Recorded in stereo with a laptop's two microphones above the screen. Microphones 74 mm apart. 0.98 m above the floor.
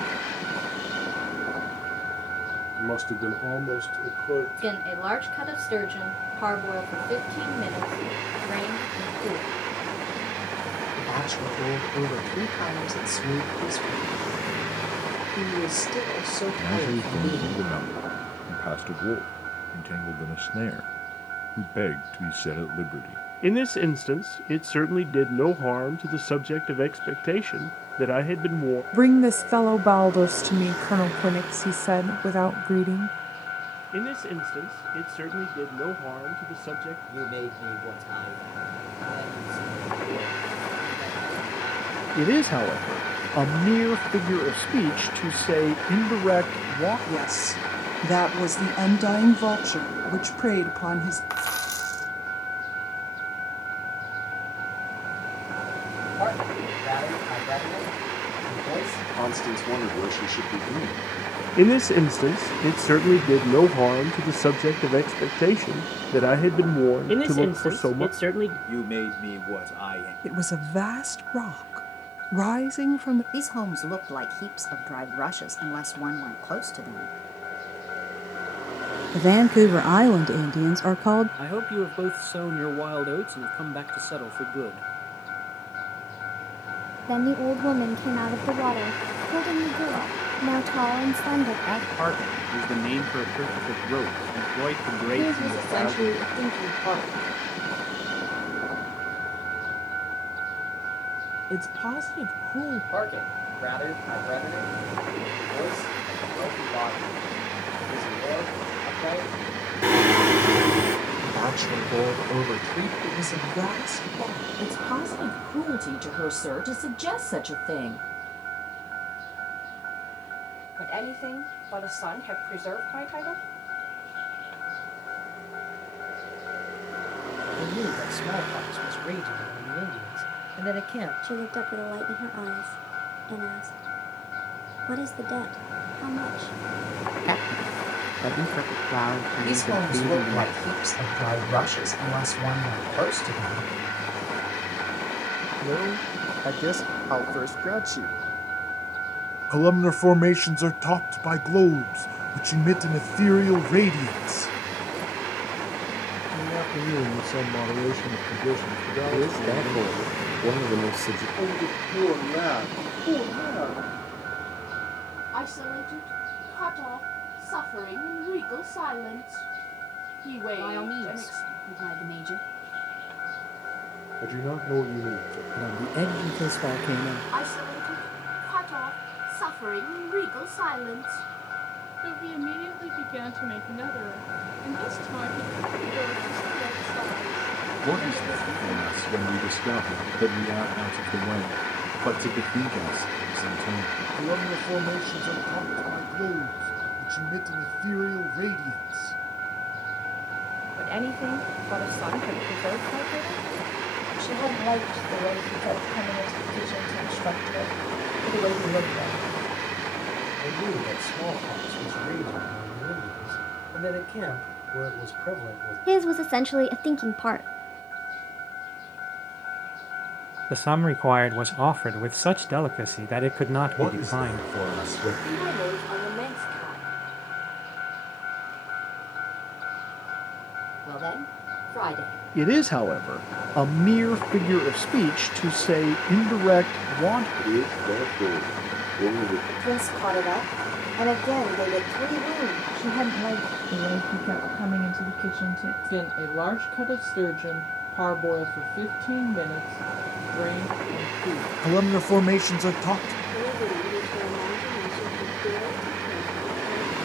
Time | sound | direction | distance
2.8 | a man speaking | 45° left (ahead or behind) | 2.5 m
4.6 | a woman speaking | 20° right (ahead or behind) | 3 m
11.0 | a woman speaking | 70° left (ahead or behind) | 3 m
16.6 | a man speaking | 25° left (ahead or behind) | 0.5 m
23.4 | a man speaking | 15° left (ahead or behind) | 0.7 m
28.9 | a woman speaking | 35° right (ahead or behind) | 0.6 m
33.9 | a man speaking | 10° right (ahead or behind) | 1.1 m
37.1 | a man speaking | 60° right (ahead or behind) | 2 m
42.1 | a man speaking | 20° left (ahead or behind) | 0.6 m
47.1 | a woman speaking | 40° left (ahead or behind) | 1.5 m
51.3 | a dropped coin | 55° left (ahead or behind) | 1.0 m
56.2 | a man speaking | 40° left (ahead or behind) | 5.5 m
59.2 | a man speaking | 65° left (ahead or behind) | 2.5 m
61.6 | a man speaking | 45° left (ahead or behind) | 0.7 m
67.1 | a man speaking | 5° left (ahead or behind) | 1.4 m
68.7 | a man speaking | 30° left (ahead or behind) | 1.6 m
70.2 | a woman speaking | 5° right (ahead or behind) | 0.7 m
73.3 | a woman speaking | 40° left (ahead or behind) | 1.0 m
79.1 | a woman speaking | 50° right (ahead or behind) | 0.5 m
81.4 | a man speaking | 30° right (ahead or behind) | 1.0 m
87.1 | a woman speaking | 55° right (ahead or behind) | 1.4 m
91.7 | a man speaking | 5° left (ahead or behind) | 0.9 m
95.2 | a woman speaking | 65° left (ahead or behind) | 3.5 m
101.5 | a woman speaking | 5° left (ahead or behind) | 0.9 m
102.9 | a man speaking | 60° left (ahead or behind) | 4 m
109.8 | singing | 25° right (ahead or behind) | 3.5 m
111.2 | a woman speaking | 75° right (ahead or behind) | 2 m
113.0 | a woman speaking | centre (ahead or behind) | 3 m
114.6 | a woman speaking | 10° right (ahead or behind) | 1.7 m
120.8 | a woman speaking | 40° left (ahead or behind) | 5 m
127.6 | a man speaking | 5° right (ahead or behind) | 1.2 m
131.2 | a woman speaking | 70° right (ahead or behind) | 2 m
137.2 | a man speaking | 50° left (ahead or behind) | 1.3 m
139.4 | a woman speaking | 45° left (ahead or behind) | 5.5 m
145.6 | a man speaking | 50° right (ahead or behind) | 1.0 m
149.5 | a man speaking | 40° left (ahead or behind) | 0.6 m
156.3 | a man speaking | 60° left (ahead or behind) | 1.3 m
159.1 | a man speaking | 45° right (ahead or behind) | 1.0 m
161.4 | a man speaking | 45° left (ahead or behind) | 2.5 m
165.3 | a woman speaking | 55° left (ahead or behind) | 2.5 m
170.5 | a woman speaking | 75° left (ahead or behind) | 3 m
174.2 | a man speaking | 75° left (ahead or behind) | 2.5 m
175.6 | a man speaking | 35° left (ahead or behind) | 0.6 m
177.3 | a woman speaking | 25° right (ahead or behind) | 4 m
182.0 | a woman speaking | centre (ahead or behind) | 1.6 m
187.8 | a man speaking | 20° right (ahead or behind) | 1.4 m
194.2 | a man speaking | 75° right (ahead or behind) | 1.1 m
200.8 | a woman speaking | 25° right (ahead or behind) | 1.6 m
204.1 | a woman speaking | 75° left (ahead or behind) | 4 m
210.4 | a man speaking | 30° left (ahead or behind) | 3.5 m
215.9 | a woman speaking | 10° left (ahead or behind) | 1.3 m
220.5 | a man speaking | 25° right (ahead or behind) | 0.7 m
223.8 | a man speaking | 35° left (ahead or behind) | 3.5 m
225.2 | a woman speaking | 10° left (ahead or behind) | 4 m
230.9 | a woman speaking | 75° left (ahead or behind) | 3 m
232.3 | a man speaking | 15° left (ahead or behind) | 0.7 m
237.4 | a man speaking | 65° right (ahead or behind) | 2 m
239.5 | a woman speaking | 45° left (ahead or behind) | 5 m
242.7 | a woman speaking | 10° right (ahead or behind) | 1.0 m
245.8 | a woman speaking | 75° left (ahead or behind) | 1.8 m
251.6 | a man speaking | 45° left (ahead or behind) | 0.7 m
253.3 | a woman speaking | 75° left (ahead or behind) | 3.5 m